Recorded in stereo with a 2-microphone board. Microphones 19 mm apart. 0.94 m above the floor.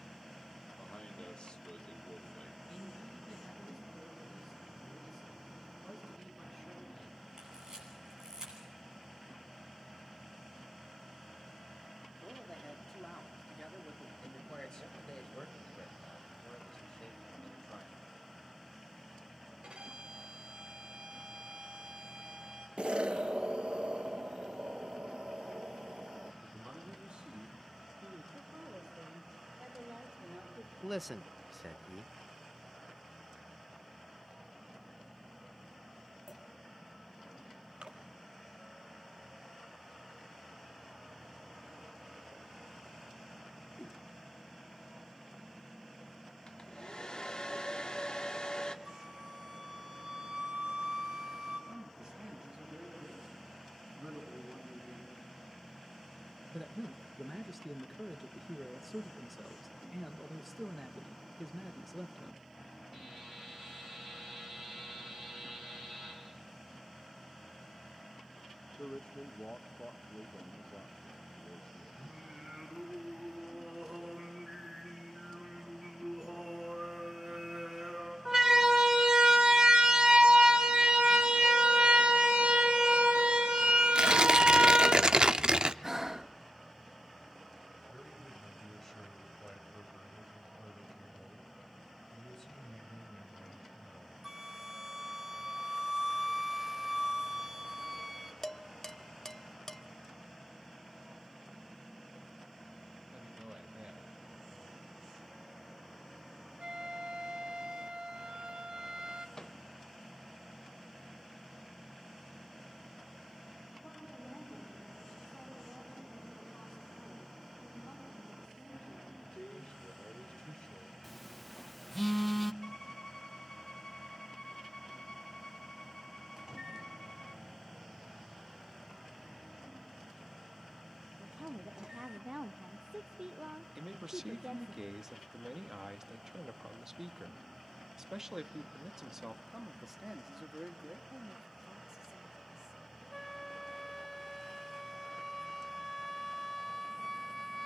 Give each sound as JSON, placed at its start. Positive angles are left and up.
{"t": 0.8, "sound": "a man speaking", "side_deg": 65, "distance_m": 3.0}
{"t": 2.7, "sound": "a man speaking", "side_deg": 5, "distance_m": 9.5}
{"t": 7.4, "sound": "a camera shutter", "side_deg": -25, "distance_m": 10.0}
{"t": 12.2, "sound": "a man speaking", "side_deg": 25, "distance_m": 2.0}
{"t": 14.2, "sound": "a man speaking", "side_deg": 40, "distance_m": 4.0}
{"t": 19.6, "sound": "a violin", "side_deg": -55, "distance_m": 5.0}
{"t": 22.8, "sound": "an explosion", "side_deg": -80, "distance_m": 0.7}
{"t": 26.4, "sound": "a man speaking", "side_deg": -60, "distance_m": 3.5}
{"t": 28.3, "sound": "a woman speaking", "side_deg": -75, "distance_m": 3.0}
{"t": 30.8, "sound": "a man speaking", "side_deg": 0, "distance_m": 0.5}
{"t": 36.3, "sound": "a clink", "side_deg": 0, "distance_m": 4.5}
{"t": 37.8, "sound": "a splash", "side_deg": -75, "distance_m": 3.5}
{"t": 43.8, "sound": "a whoosh", "side_deg": 30, "distance_m": 0.5}
{"t": 46.5, "sound": "a hair dryer", "side_deg": 50, "distance_m": 2.0}
{"t": 48.9, "sound": "a flute", "side_deg": -30, "distance_m": 5.5}
{"t": 51.7, "sound": "a man speaking", "side_deg": -30, "distance_m": 9.5}
{"t": 56.5, "sound": "a man speaking", "side_deg": 5, "distance_m": 1.1}
{"t": 62.9, "sound": "a buzzer", "side_deg": 0, "distance_m": 8.5}
{"t": 68.8, "sound": "a man speaking", "side_deg": 60, "distance_m": 0.7}
{"t": 72.0, "sound": "singing", "side_deg": -15, "distance_m": 7.5}
{"t": 78.2, "sound": "a siren", "side_deg": -40, "distance_m": 3.0}
{"t": 84.0, "sound": "tearing paper", "side_deg": -55, "distance_m": 0.8}
{"t": 85.8, "sound": "breathing", "side_deg": -20, "distance_m": 1.1}
{"t": 87.9, "sound": "a man speaking", "side_deg": 20, "distance_m": 5.0}
{"t": 94.2, "sound": "a flute", "side_deg": -25, "distance_m": 1.2}
{"t": 98.4, "sound": "dishes clattering", "side_deg": 10, "distance_m": 1.3}
{"t": 103.1, "sound": "a man speaking", "side_deg": -50, "distance_m": 6.0}
{"t": 106.6, "sound": "a flute", "side_deg": -75, "distance_m": 2.5}
{"t": 109.4, "sound": "a microwave", "side_deg": 40, "distance_m": 0.8}
{"t": 113.8, "sound": "a woman speaking", "side_deg": 50, "distance_m": 7.5}
{"t": 119.2, "sound": "a man speaking", "side_deg": 65, "distance_m": 3.0}
{"t": 121.0, "sound": "a phone buzzing", "side_deg": 5, "distance_m": 0.6}
{"t": 122.6, "sound": "a violin", "side_deg": 30, "distance_m": 0.9}
{"t": 126.4, "sound": "a microwave", "side_deg": -30, "distance_m": 3.0}
{"t": 131.2, "sound": "a woman speaking", "side_deg": -35, "distance_m": 0.6}
{"t": 133.8, "sound": "a man speaking", "side_deg": -30, "distance_m": 1.2}
{"t": 139.5, "sound": "a man speaking", "side_deg": -5, "distance_m": 1.5}
{"t": 141.1, "sound": "a woman speaking", "side_deg": -40, "distance_m": 2.0}
{"t": 143.1, "sound": "a flute", "side_deg": 0, "distance_m": 1.7}